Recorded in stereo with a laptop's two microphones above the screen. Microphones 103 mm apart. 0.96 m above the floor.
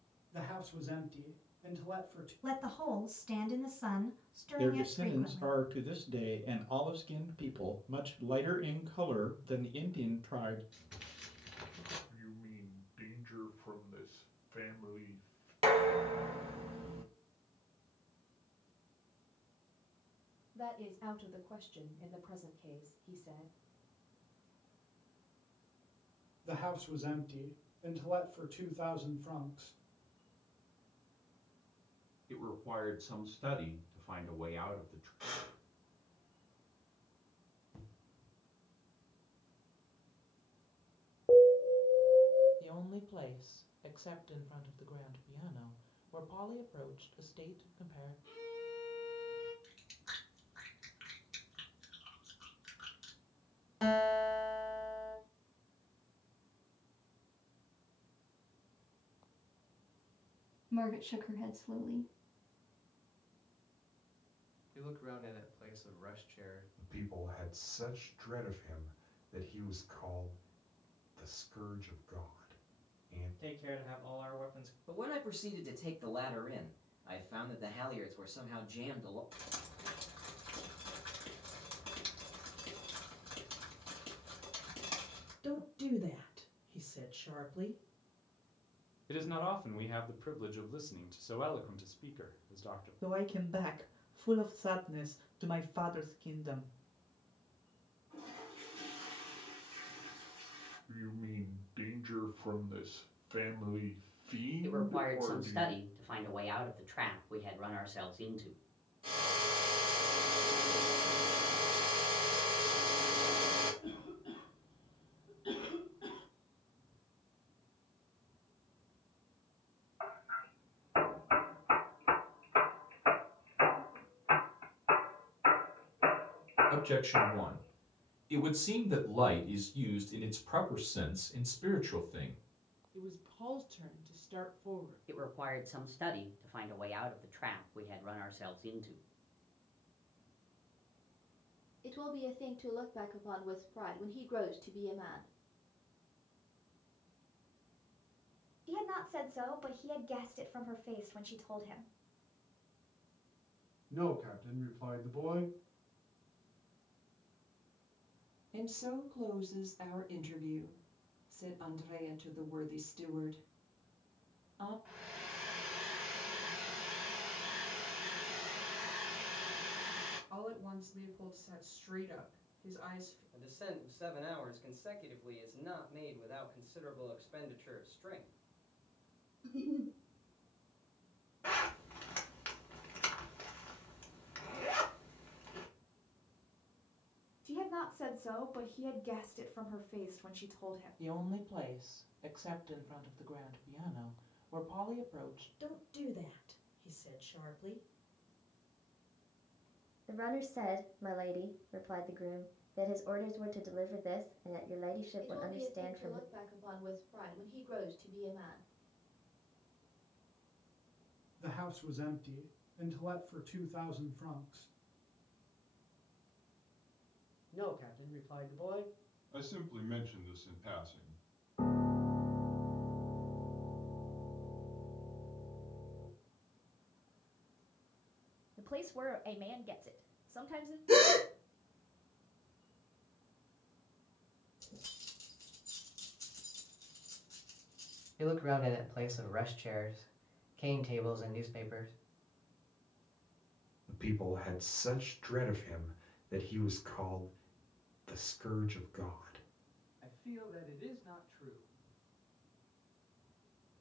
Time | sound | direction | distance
0.3 | a man speaking | 65° right (ahead or behind) | 1.6 m
2.4 | a woman speaking | 10° right (ahead or behind) | 1.6 m
4.6 | a man speaking | 60° right (ahead or behind) | 0.7 m
10.7 | tearing paper | 5° right (ahead or behind) | 1.4 m
12.1 | a man speaking | 20° left (ahead or behind) | 0.9 m
15.6 | dishes clattering | 65° right (ahead or behind) | 0.7 m
20.6 | a woman speaking | 20° right (ahead or behind) | 0.7 m
26.4 | a man speaking | 60° right (ahead or behind) | 1.5 m
32.3 | a man speaking | 65° right (ahead or behind) | 1.8 m
35.2 | breathing | centre (ahead or behind) | 1.1 m
37.7 | an explosion | 5° left (ahead or behind) | 0.7 m
41.3 | an alarm | 35° left (ahead or behind) | 0.6 m
42.6 | a woman speaking | 55° left (ahead or behind) | 0.6 m
48.2 | a violin | 35° left (ahead or behind) | 0.9 m
49.6 | chewing | 5° right (ahead or behind) | 0.7 m
53.8 | a guitar | 5° left (ahead or behind) | 0.7 m
60.7 | a woman speaking | centre (ahead or behind) | 1.0 m
64.8 | a man speaking | 10° left (ahead or behind) | 0.6 m
66.8 | a man speaking | 35° right (ahead or behind) | 1.3 m
73.4 | a man speaking | 35° right (ahead or behind) | 1.0 m
74.9 | a man speaking | 30° right (ahead or behind) | 0.7 m
79.3 | dripping | 60° right (ahead or behind) | 1.2 m
85.4 | a woman speaking | 70° right (ahead or behind) | 1.2 m
89.1 | a man speaking | 40° left (ahead or behind) | 0.6 m
93.0 | a man speaking | 45° right (ahead or behind) | 0.6 m
98.1 | a toilet flushing | 60° right (ahead or behind) | 1.6 m
100.9 | a man speaking | 55° right (ahead or behind) | 0.9 m
104.6 | a man speaking | 15° right (ahead or behind) | 1.3 m
109.0 | a drill | 55° right (ahead or behind) | 1.2 m
113.8 | a cough | 50° left (ahead or behind) | 0.7 m
120.0 | hammering | 55° right (ahead or behind) | 1.5 m
126.7 | a man speaking | 70° right (ahead or behind) | 1.7 m
132.9 | a woman speaking | 55° right (ahead or behind) | 0.7 m
135.1 | a man speaking | 20° right (ahead or behind) | 0.6 m
141.8 | a woman speaking | 25° left (ahead or behind) | 0.6 m
148.7 | a woman speaking | 15° right (ahead or behind) | 1.1 m
153.9 | a man speaking | 40° right (ahead or behind) | 1.5 m
158.5 | a woman speaking | 65° right (ahead or behind) | 1.2 m
164.8 | a hair dryer | 10° right (ahead or behind) | 1.5 m
170.3 | a woman speaking | 70° right (ahead or behind) | 1.4 m
173.3 | a man speaking | 15° right (ahead or behind) | 1.2 m
179.4 | a giggle | 45° right (ahead or behind) | 1.4 m
181.4 | a zipper | 15° left (ahead or behind) | 0.6 m
187.4 | a woman speaking | 20° left (ahead or behind) | 0.7 m
191.0 | a woman speaking | 50° right (ahead or behind) | 1.1 m
195.6 | a woman speaking | 75° left (ahead or behind) | 0.7 m
200.1 | a woman speaking | 30° right (ahead or behind) | 0.7 m
205.2 | a woman speaking | 25° right (ahead or behind) | 1.2 m
211.4 | a man speaking | 65° right (ahead or behind) | 1.8 m
217.5 | a man speaking | 45° left (ahead or behind) | 0.7 m
219.3 | a man speaking | 45° right (ahead or behind) | 1.0 m
221.6 | a piano | 60° left (ahead or behind) | 0.7 m
228.6 | a woman speaking | 20° right (ahead or behind) | 0.5 m
230.9 | a gasp | 65° right (ahead or behind) | 0.6 m
234.6 | keys jangling | 30° left (ahead or behind) | 0.8 m
238.2 | a man speaking | 20° right (ahead or behind) | 1.4 m
243.9 | a man speaking | 10° left (ahead or behind) | 0.7 m
250.0 | a man speaking | centre (ahead or behind) | 1.2 m